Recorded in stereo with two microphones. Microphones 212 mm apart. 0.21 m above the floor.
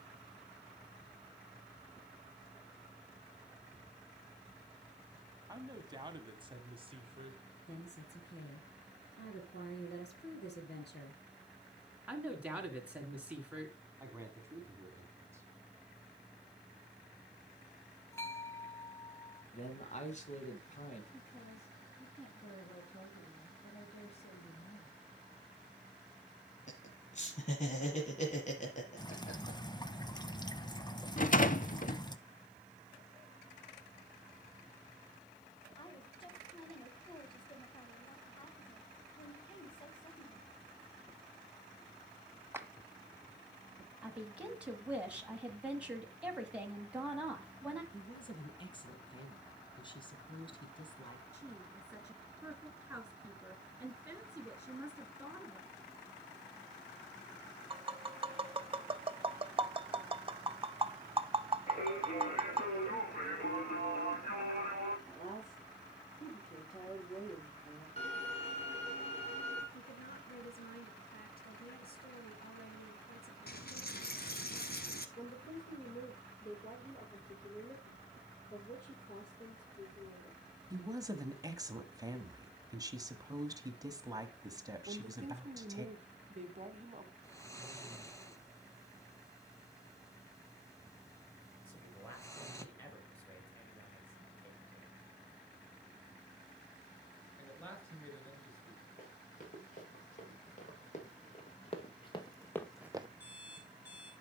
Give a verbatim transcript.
I've no doubt of it, said Miss Seyfried. Thanks, that's okay. I require you let us prove this adventure. I've no doubt of it, said Miss Seyfried. I grant the truth of your ignorance. Then the isolated pine. Because you can't very well tell you, but I dare say you know. I was just planning a gorgeous dinner party without the half of it when you came so suddenly. I begin to wish I had ventured everything and gone off when I... He was of an excellent family, and she supposed he disliked. She was such a perfect housekeeper, and fancy what she must have thought of it. Well, he became tired of waiting. He could not rid his mind of the fact that he had a story already in principle. When the person removed, they brought him a particular liquor, of which he caused them to drink later. He was of an excellent family, and she supposed he disliked the step when she was about to take. They brought him up. So the last thing she ever persuades anyone is taken. And at last he made an end to speak.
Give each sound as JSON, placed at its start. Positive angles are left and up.
{"t": 5.5, "sound": "a man speaking", "side_deg": -20, "distance_m": 1.5}
{"t": 7.7, "sound": "a woman speaking", "side_deg": 60, "distance_m": 3.0}
{"t": 12.1, "sound": "a man speaking", "side_deg": -5, "distance_m": 2.5}
{"t": 14.0, "sound": "a man speaking", "side_deg": -15, "distance_m": 1.9}
{"t": 18.1, "sound": "a bell", "side_deg": 15, "distance_m": 1.3}
{"t": 19.5, "sound": "a man speaking", "side_deg": 35, "distance_m": 2.0}
{"t": 21.1, "sound": "a woman speaking", "side_deg": 30, "distance_m": 4.0}
{"t": 26.7, "sound": "laughter", "side_deg": 35, "distance_m": 1.6}
{"t": 29.0, "sound": "dripping", "side_deg": 20, "distance_m": 0.7}
{"t": 31.2, "sound": "a rattle", "side_deg": 45, "distance_m": 0.6}
{"t": 35.8, "sound": "a woman speaking", "side_deg": 25, "distance_m": 1.3}
{"t": 42.5, "sound": "a clap", "side_deg": -10, "distance_m": 1.0}
{"t": 44.0, "sound": "a woman speaking", "side_deg": -5, "distance_m": 1.4}
{"t": 47.9, "sound": "a woman speaking", "side_deg": 25, "distance_m": 1.9}
{"t": 51.3, "sound": "a woman speaking", "side_deg": -5, "distance_m": 3.0}
{"t": 57.7, "sound": "tapping", "side_deg": -30, "distance_m": 0.5}
{"t": 61.7, "sound": "singing", "side_deg": 40, "distance_m": 6.0}
{"t": 65.0, "sound": "a woman speaking", "side_deg": 40, "distance_m": 6.5}
{"t": 68.0, "sound": "a violin", "side_deg": 30, "distance_m": 2.5}
{"t": 69.7, "sound": "a woman speaking", "side_deg": 50, "distance_m": 2.0}
{"t": 73.5, "sound": "a dropped coin", "side_deg": 50, "distance_m": 0.9}
{"t": 75.2, "sound": "a woman speaking", "side_deg": 40, "distance_m": 6.5}
{"t": 80.7, "sound": "a woman speaking", "side_deg": -20, "distance_m": 1.2}
{"t": 84.9, "sound": "a woman speaking", "side_deg": -35, "distance_m": 1.1}
{"t": 87.2, "sound": "snoring", "side_deg": 15, "distance_m": 1.1}
{"t": 91.7, "sound": "a man speaking", "side_deg": 10, "distance_m": 4.0}
{"t": 97.4, "sound": "a man speaking", "side_deg": 10, "distance_m": 4.0}
{"t": 99.0, "sound": "running footsteps", "side_deg": 45, "distance_m": 5.0}
{"t": 103.2, "sound": "an alarm clock", "side_deg": 55, "distance_m": 4.0}